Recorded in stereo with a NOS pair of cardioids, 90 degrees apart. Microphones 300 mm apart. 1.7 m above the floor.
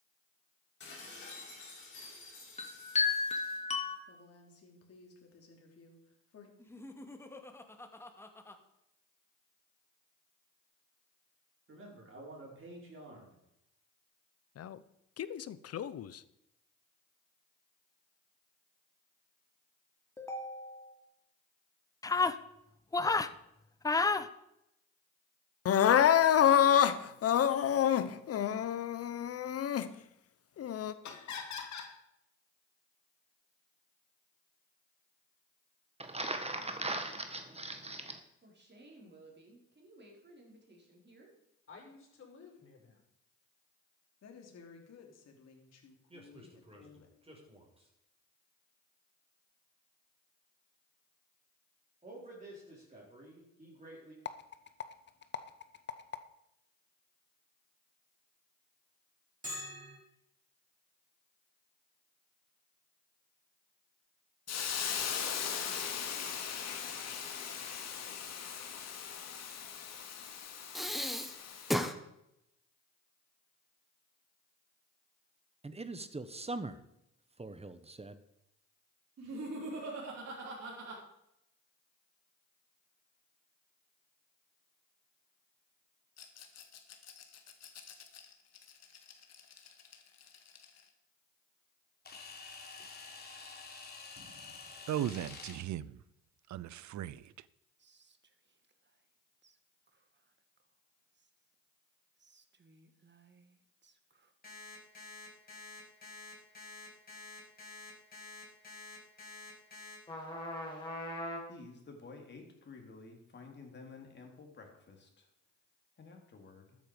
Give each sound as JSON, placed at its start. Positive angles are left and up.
{"t": 0.8, "sound": "dishes clattering", "azimuth_deg": 40, "distance_m": 6.5}
{"t": 2.6, "sound": "a chime", "azimuth_deg": 20, "distance_m": 2.5}
{"t": 4.1, "sound": "a woman speaking", "azimuth_deg": 50, "distance_m": 4.0}
{"t": 6.6, "sound": "laughter", "azimuth_deg": 10, "distance_m": 2.5}
{"t": 11.7, "sound": "a man speaking", "azimuth_deg": -40, "distance_m": 5.5}
{"t": 14.6, "sound": "a man speaking", "azimuth_deg": 55, "distance_m": 0.9}
{"t": 20.2, "sound": "a ringtone", "azimuth_deg": 10, "distance_m": 2.5}
{"t": 22.0, "sound": "a scream", "azimuth_deg": 10, "distance_m": 0.9}
{"t": 25.6, "sound": "crying", "azimuth_deg": 50, "distance_m": 1.0}
{"t": 31.0, "sound": "laughter", "azimuth_deg": 70, "distance_m": 2.5}
{"t": 36.0, "sound": "crumpling", "azimuth_deg": -20, "distance_m": 1.6}
{"t": 38.4, "sound": "a woman speaking", "azimuth_deg": -35, "distance_m": 4.5}
{"t": 41.7, "sound": "a woman speaking", "azimuth_deg": 45, "distance_m": 6.0}
{"t": 44.2, "sound": "a woman speaking", "azimuth_deg": 60, "distance_m": 3.0}
{"t": 46.1, "sound": "a man speaking", "azimuth_deg": -20, "distance_m": 5.5}
{"t": 52.0, "sound": "a man speaking", "azimuth_deg": -25, "distance_m": 5.0}
{"t": 54.2, "sound": "a rattle", "azimuth_deg": 40, "distance_m": 1.1}
{"t": 59.4, "sound": "a bell", "azimuth_deg": -25, "distance_m": 5.5}
{"t": 64.5, "sound": "a hiss", "azimuth_deg": 65, "distance_m": 2.0}
{"t": 70.8, "sound": "breathing", "azimuth_deg": 0, "distance_m": 1.4}
{"t": 75.6, "sound": "a man speaking", "azimuth_deg": -20, "distance_m": 1.0}
{"t": 79.2, "sound": "laughter", "azimuth_deg": -60, "distance_m": 3.5}
{"t": 86.2, "sound": "a rattle", "azimuth_deg": 60, "distance_m": 2.0}
{"t": 92.0, "sound": "a camera shutter", "azimuth_deg": 35, "distance_m": 3.5}
{"t": 94.9, "sound": "a man speaking", "azimuth_deg": -70, "distance_m": 0.6}
{"t": 97.8, "sound": "whispering", "azimuth_deg": -35, "distance_m": 1.7}
{"t": 104.4, "sound": "an alarm clock", "azimuth_deg": 30, "distance_m": 6.5}
{"t": 110.1, "sound": "a trumpet", "azimuth_deg": 15, "distance_m": 5.0}
{"t": 111.5, "sound": "a man speaking", "azimuth_deg": 35, "distance_m": 4.0}